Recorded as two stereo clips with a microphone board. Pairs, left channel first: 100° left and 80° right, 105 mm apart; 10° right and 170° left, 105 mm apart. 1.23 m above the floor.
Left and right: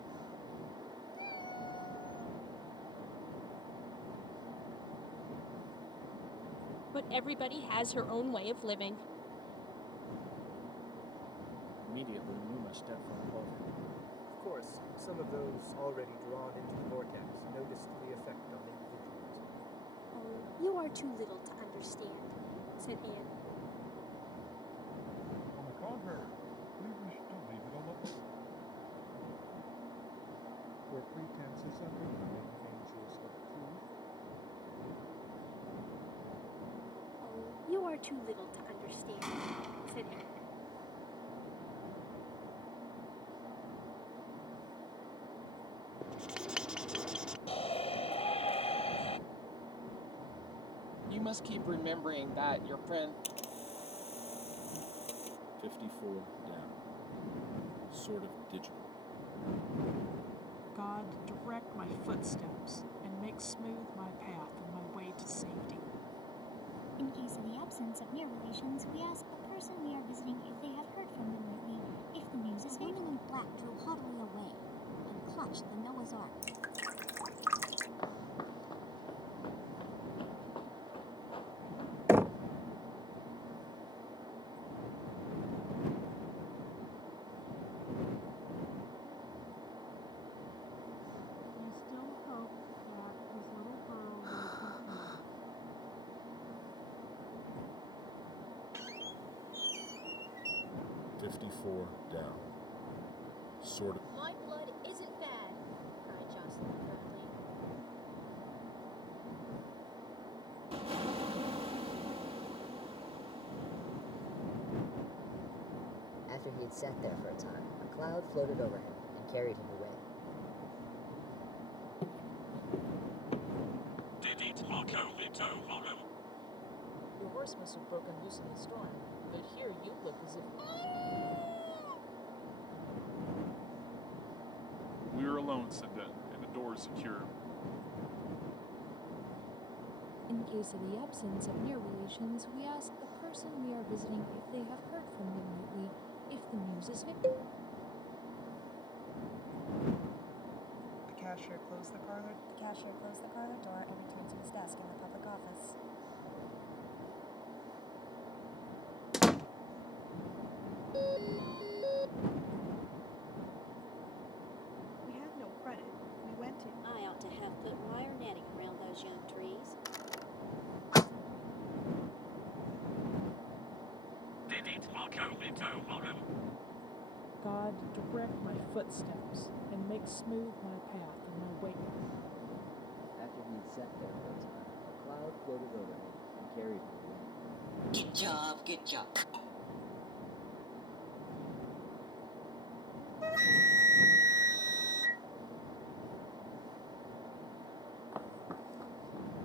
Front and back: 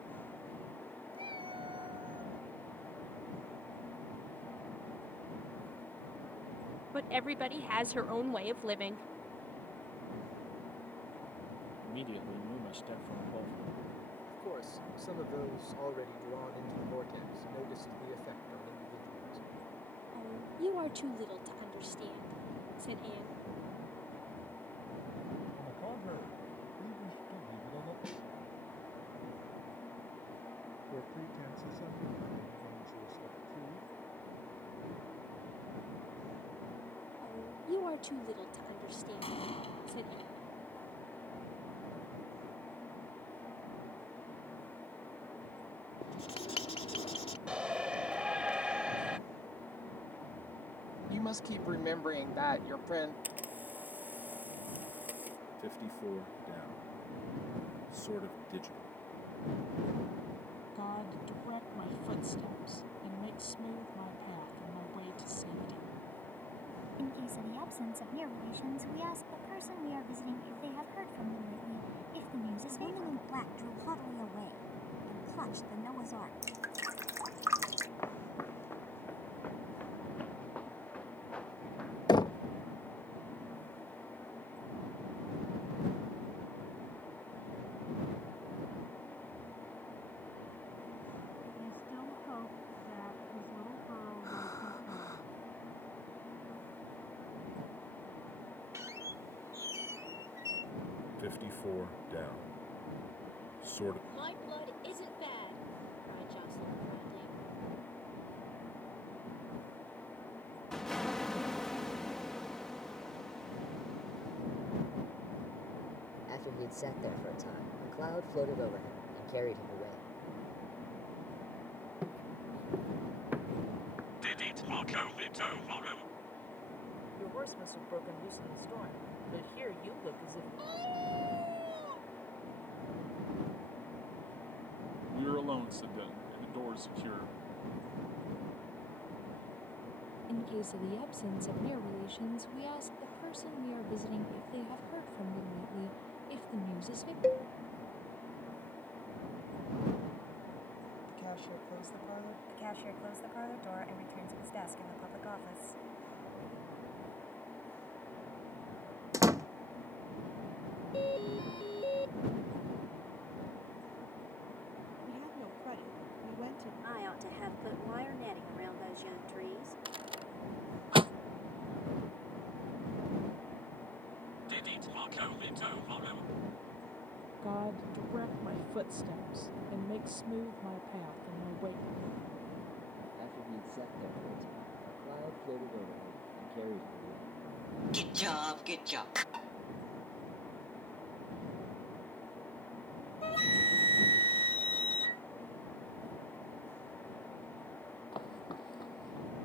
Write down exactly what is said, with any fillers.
But everybody has her own way of living. Immediately, Numa stepped from above her. Of course, some of those already drawn into the vortex noticed the effect on individuals. Oh, you are too little to understand, said Anne. Upon her, we wish to leave it alone. For pretenses of the man conscious of truth. Oh, you are too little to understand, said Anne. You must keep remembering that your friend... fifty-four down. Sort of digital. God, direct my footsteps and make smooth my path and my way to safety. In case of the absence of near relations, we ask the person we are visiting if they have heard from them lately, if the news is favorable. The woman in black drew haughtily away and clutched the Noah's Ark. fifty-four down. Sort of. My blood isn't bad, cried Jocelyn proudly. After he had sat there for a time, a cloud floated over him and carried him away. Did it not go Vito Morrow? Your horse must have broken loose in the storm, but here you look as if... We are alone, said Ben, and the door is secure. In case of the absence of near relations, we ask the person we are visiting if they have heard from them lately, if the news is favorable. The cashier closed the parlor. The cashier closed the parlor door and returned to his desk in the public office. We have no credit. We went to... I ought to have put wire netting around those young trees. Did it not go Vito Morrow? God, direct my footsteps and make smooth my path and my way. After he had sat there for a time, a cloud floated over him and carried him away. Good job, good job.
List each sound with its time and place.
1.1 s a cat meowing: 140° left; by 2.4 s 135° left
6.9 s a woman speaking: 100° left
11.8 s a man speaking: 35° right
14.3 s a man speaking: 40° left
20.1 s a woman speaking: 150° left
25.6 s a man speaking: 25° left
28.0 s a snare drum: 110° right
30.9 s a man speaking: 45° left
37.2 s a woman speaking: 25° left
39.2 s a door slam: 5° left
46.0 s writing: straight ahead
47.5 s a shout: 90° left
51.1 s a woman speaking: 60° right
53.2 s a camera shutter: 100° left
55.6 s a man speaking: 70° right
60.8 s a woman speaking: 15° left
67.0 s a woman speaking: 100° left
72.7 s a woman speaking: 55° left
76.4 s dripping: 135° right
78.0 s footsteps: 55° left; by 82.6 s 75° left
82.1 s knocking: 15° right
91.6 s a woman speaking: 60° left
94.2 s breathing: 50° left
98.7 s a squeak: 135° right
101.2 s a man speaking: 60° left
104.1 s a woman speaking: 35° right
110.7 s an explosion: 95° right
116.3 s a man speaking: 45° left
122.0 s footsteps: 95° left; by 124.1 s 100° left
124.2 s whispering: 70° left
127.2 s a woman speaking: 60° left
130.6 s a scream: 135° left
135.1 s a man speaking: 160° right
140.3 s a woman speaking: 40° right
147.2 s a cowbell: 90° right
151.1 s a woman speaking: 20° left
152.5 s a woman speaking: 60° left
159.1 s a door slam: 165° right
160.9 s a doorbell: 35° right
165.1 s a woman speaking: straight behind
166.8 s a woman speaking: 105° left
169.8 s a rattle: 150° left
174.5 s whispering: 155° right
177.4 s a woman speaking: 135° left
183.2 s a man speaking: 155° left
187.9 s singing: 110° right
189.3 s tapping: 90° left
193.2 s a flute: 20° right
198.1 s footsteps: 10° right; by 199.3 s 35° right